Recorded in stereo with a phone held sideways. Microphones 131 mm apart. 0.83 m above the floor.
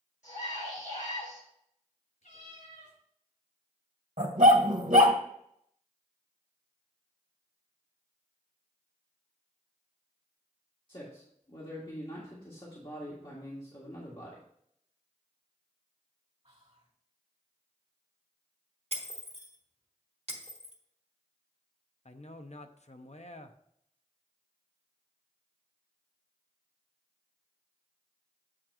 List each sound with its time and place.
0.2 s a scream: 65° left (ahead or behind), 3.5 m
2.2 s a cat meowing: 80° left, 3.5 m
4.2 s a dog barking: 80° right, 1.6 m
10.9 s a man speaking: 40° left (ahead or behind), 1.6 m
16.4 s whispering: 45° right (ahead or behind), 1.9 m
18.9 s breaking glass: 55° right (ahead or behind), 1.5 m
22.1 s a man speaking: 60° left (ahead or behind), 0.6 m